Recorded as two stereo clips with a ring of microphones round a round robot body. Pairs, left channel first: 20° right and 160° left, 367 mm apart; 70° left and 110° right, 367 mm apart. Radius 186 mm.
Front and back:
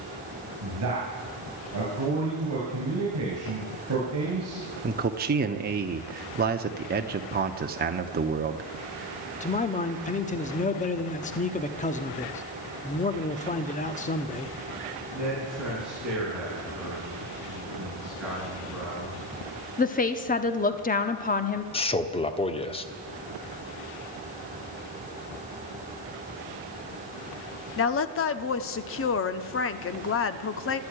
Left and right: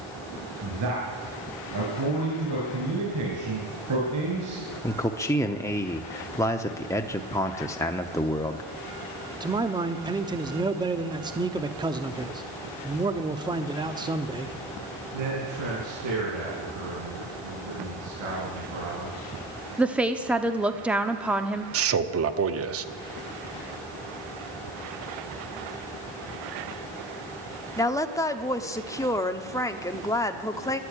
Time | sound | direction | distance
0.6 | a man speaking | 155° right | 4 m
4.8 | a man speaking | 140° left | 0.7 m
9.4 | a man speaking | 55° right | 0.8 m
15.1 | a man speaking | 115° right | 5 m
19.8 | a woman speaking | 30° right | 0.9 m
21.7 | a man speaking | 90° right | 0.9 m
27.8 | a woman speaking | 10° right | 0.8 m